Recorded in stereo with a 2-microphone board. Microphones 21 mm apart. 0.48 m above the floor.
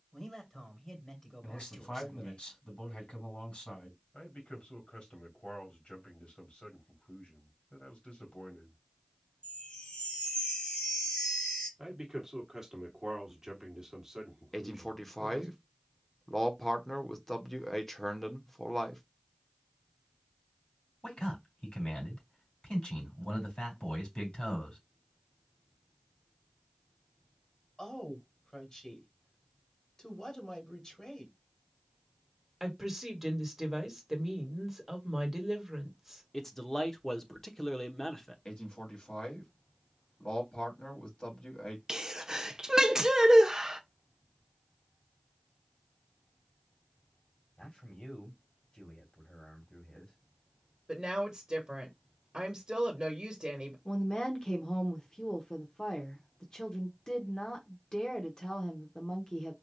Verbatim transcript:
When he left home, he had meant to go In back less than to her five someday. minutes, the boat had come alongside. I had become so accustomed to Quarles jumping to some sudden conclusion that I was disappointed. I had become so accustomed to Quarles jumping to some sudden conclusion. eighteen forty-five, law partner with W H Herndon for life. "Wake up," he commanded, pinching one of the fat boy's big toes. "Oh," cried she, "to what am I betrayed?" "I perceived in this device the means of my deliverance." Its delight was particularly manifest. eighteen forty-five, law partner with W H "Not from you." Juliet put her arm through his. "But now it's different. I am still of no use to any." When the man came home with fuel for the fire, the children did not dare to tell him that the monkey had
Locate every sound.
0.1 s a man speaking: 20° left (ahead or behind), 1.8 m
1.4 s a man speaking: 65° left (ahead or behind), 3 m
4.1 s a man speaking: 65° left (ahead or behind), 2 m
9.4 s a chime: 75° left (ahead or behind), 1.7 m
11.8 s a man speaking: 25° right (ahead or behind), 1.4 m
14.5 s a man speaking: 10° left (ahead or behind), 0.9 m
21.0 s a man speaking: 55° left (ahead or behind), 3 m
27.8 s a woman speaking: 30° left (ahead or behind), 2 m
32.6 s a woman speaking: 15° right (ahead or behind), 1.4 m
36.3 s a man speaking: 15° left (ahead or behind), 0.8 m
38.5 s a man speaking: 55° left (ahead or behind), 2.5 m
41.9 s a sneeze: 35° right (ahead or behind), 0.8 m
47.6 s a man speaking: 60° left (ahead or behind), 3.5 m
50.9 s a woman speaking: 35° right (ahead or behind), 1.2 m
53.9 s a woman speaking: 35° left (ahead or behind), 0.9 m